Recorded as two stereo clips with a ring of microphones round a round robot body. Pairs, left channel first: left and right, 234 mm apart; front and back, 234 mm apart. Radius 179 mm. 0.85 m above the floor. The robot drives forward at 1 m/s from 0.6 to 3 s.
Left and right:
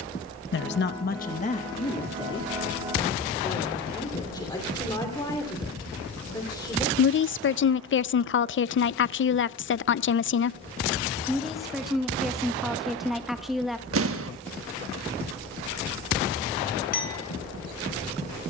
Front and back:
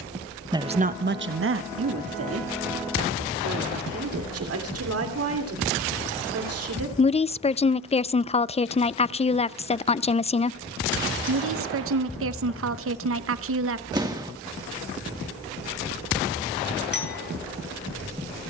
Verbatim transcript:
There's not much in that, you would say. She likes to lie quietly. Moody Spurgeon McPherson called here tonight after you left, said Aunt Jamesina. Moody Spurgeon McPherson called here tonight after you left.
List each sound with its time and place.
0.5 s a woman speaking: 110° left, 0.8 m; by 6.9 s 165° left, 2.5 m
7.0 s a woman speaking: 65° left, 0.6 m
11.3 s a woman speaking: straight behind, 0.9 m
13.9 s an explosion: 105° right, 1.4 m
16.9 s a clink: 40° left, 4.5 m